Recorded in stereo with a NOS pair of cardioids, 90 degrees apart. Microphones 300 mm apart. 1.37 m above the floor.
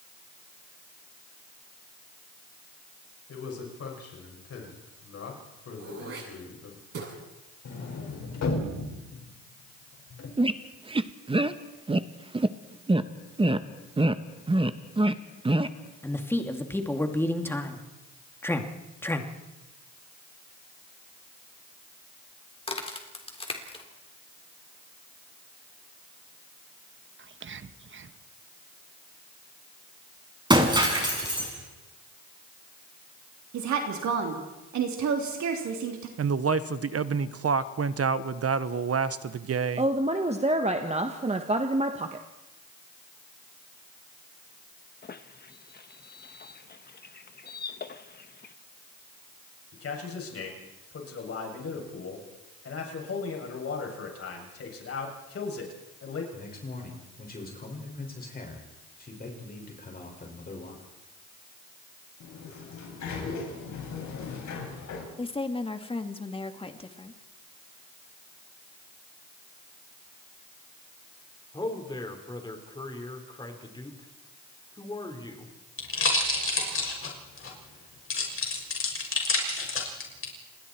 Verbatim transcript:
It was a function intended not for the injury of and the feet of the people were beating time. Tramp, tramp. His hat was gone, and his toes scarcely seemed to... And the life of the ebony clock went out with that of the last of the gay. Oh, the money was there right enough, and I've got it in my pocket. He catches a snake, puts it alive into the pool, and after holding it underwater for a time, takes it out, kills it. And late the next morning, when she was combing her prince's hair, she begged leave to cut off another lock. They say men are friends when they are quite different. Ho there, brother courier, cried the Duke. Who are you?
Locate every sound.
3.3 s a man speaking: 55° left, 6.5 m
5.8 s throat clearing: 50° right, 8.5 m
7.7 s a sliding door: 55° left, 5.5 m
10.4 s a squeak: 20° right, 1.0 m
16.0 s a man speaking: 10° left, 2.5 m
22.7 s a crack: 20° left, 3.5 m
27.2 s whispering: 40° right, 1.5 m
30.5 s breaking glass: 15° right, 6.5 m
33.5 s a woman speaking: 70° right, 3.5 m
36.2 s a man speaking: 50° right, 1.2 m
39.8 s a woman speaking: 20° right, 1.4 m
45.0 s a squeak: 30° left, 1.4 m
49.7 s a man speaking: 50° left, 7.5 m
56.3 s a man speaking: 30° left, 6 m
62.2 s a sliding door: 70° left, 7 m
65.2 s a woman speaking: 20° left, 2 m
71.5 s a man speaking: 15° left, 4.5 m
75.8 s a pop: 45° left, 6 m